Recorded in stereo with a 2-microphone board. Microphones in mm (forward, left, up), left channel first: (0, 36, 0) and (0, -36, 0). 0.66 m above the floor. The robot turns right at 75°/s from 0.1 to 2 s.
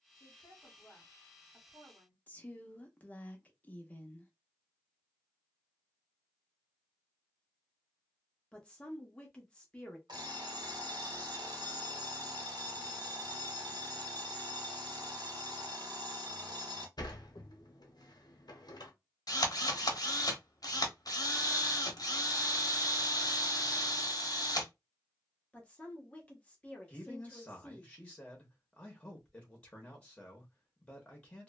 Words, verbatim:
Be careful, bluff. A poor one. Two black even. But some wicked spirit. But some wicked spirit. Heaving a sigh, she said, "I hope it will turn out so, but I can't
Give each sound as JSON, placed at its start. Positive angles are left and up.
{"t": 0.2, "sound": "a woman speaking", "azimuth_deg": 115, "distance_m": 1.4}
{"t": 2.3, "sound": "a woman speaking", "side_deg": 20, "distance_m": 0.6}
{"t": 8.5, "sound": "a woman speaking", "side_deg": 15, "distance_m": 0.6}
{"t": 10.1, "sound": "an alarm clock", "side_deg": -75, "distance_m": 1.2}
{"t": 17.0, "sound": "a sliding door", "side_deg": 75, "distance_m": 0.7}
{"t": 19.3, "sound": "a drill", "side_deg": 60, "distance_m": 0.8}
{"t": 25.5, "sound": "a woman speaking", "side_deg": 20, "distance_m": 0.9}
{"t": 26.9, "sound": "a man speaking", "side_deg": 15, "distance_m": 0.8}